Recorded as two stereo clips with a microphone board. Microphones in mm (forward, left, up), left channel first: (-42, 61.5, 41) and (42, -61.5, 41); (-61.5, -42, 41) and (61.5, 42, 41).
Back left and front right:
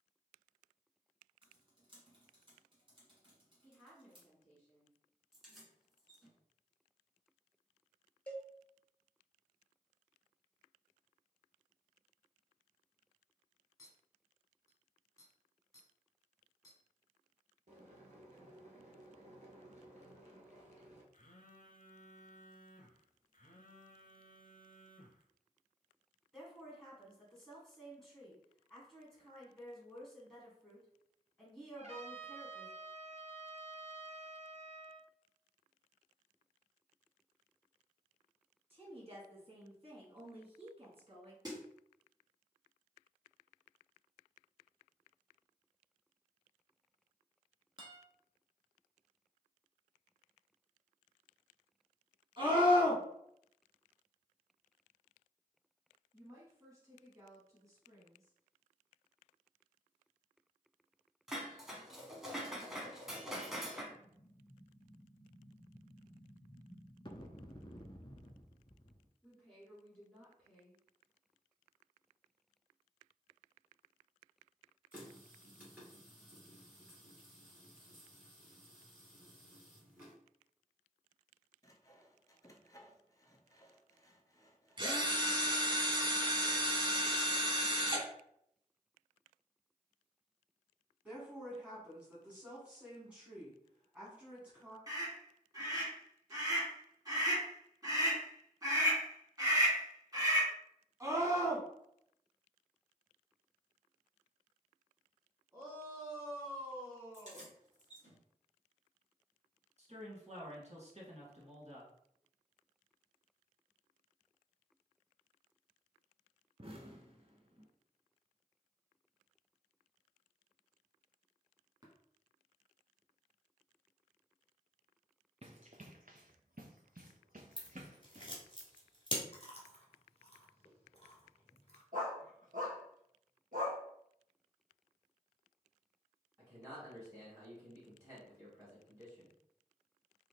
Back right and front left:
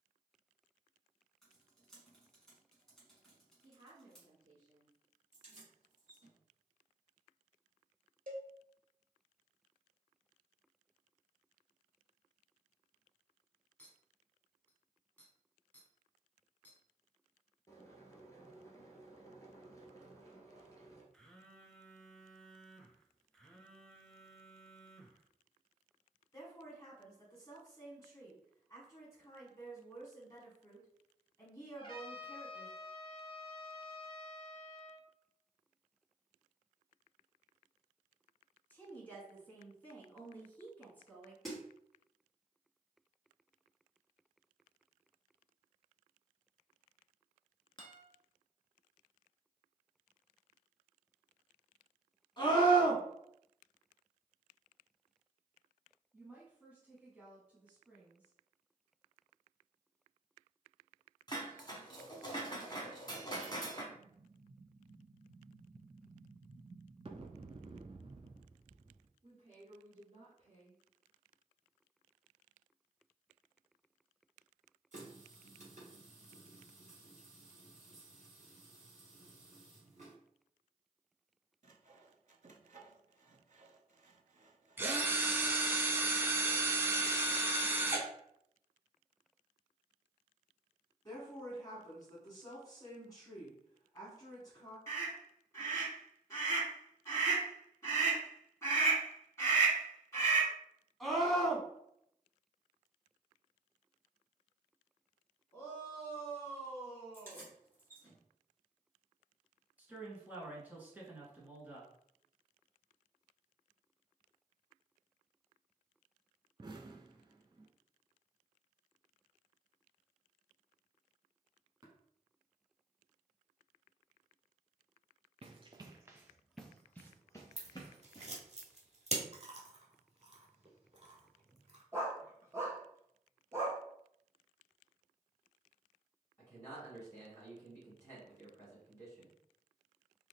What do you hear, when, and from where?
1.4 s typing on a keyboard: 60° right, 1.7 m
3.6 s a woman speaking: 20° left, 1.9 m
5.3 s keys jangling: 30° left, 1.5 m
8.3 s a cowbell: 45° left, 0.7 m
13.8 s a clink: 150° left, 1.0 m
17.7 s boiling: 80° right, 1.0 m
21.1 s a phone buzzing: 130° left, 0.6 m
26.3 s a woman speaking: 150° right, 1.3 m
31.8 s a trumpet: 95° right, 0.8 m
38.7 s a woman speaking: 75° right, 1.6 m
41.5 s a snare drum: 60° right, 1.8 m
47.8 s a guitar: 100° right, 0.9 m
52.4 s a scream: 100° right, 1.6 m
56.1 s a woman speaking: 30° right, 1.1 m
61.3 s dishes clattering: 140° right, 0.9 m
64.0 s an explosion: 75° left, 0.5 m
69.2 s a woman speaking: 40° left, 1.9 m
74.9 s a running tap: 20° left, 2.0 m
81.6 s sawing: 60° left, 0.6 m
84.8 s a drill: 30° right, 0.6 m
91.0 s a woman speaking: 125° right, 1.1 m
94.9 s a scream: 95° right, 1.9 m
101.0 s a scream: 55° right, 1.2 m
105.5 s a shout: 95° right, 1.4 m
107.1 s keys jangling: 75° right, 1.7 m
109.8 s a man speaking: 40° right, 1.8 m
116.6 s an explosion: 15° right, 0.5 m
121.8 s tapping: 10° right, 1.1 m
125.4 s running footsteps: 10° right, 0.8 m; by 128.3 s 90° right, 1.4 m
127.6 s scissors: 75° left, 1.4 m
129.3 s chewing: 80° left, 1.6 m
131.9 s a dog barking: 40° right, 1.5 m
136.4 s a man speaking: 100° right, 1.6 m